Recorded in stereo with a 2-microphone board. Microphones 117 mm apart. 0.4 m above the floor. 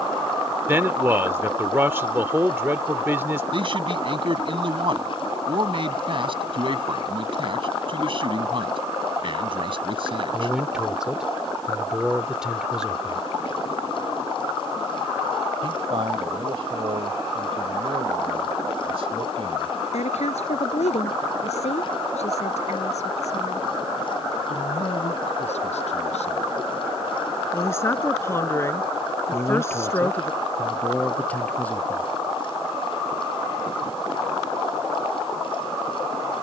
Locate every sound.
0.7 s a man speaking: 20° right (ahead or behind)
3.5 s a man speaking: 45° right (ahead or behind)
10.3 s a man speaking: 5° right (ahead or behind)
15.6 s a man speaking: 50° right (ahead or behind)
19.9 s a woman speaking: 70° left (ahead or behind)
24.5 s a man speaking: 65° left (ahead or behind)
27.5 s a woman speaking: 20° left (ahead or behind)
29.3 s a man speaking: 15° left (ahead or behind)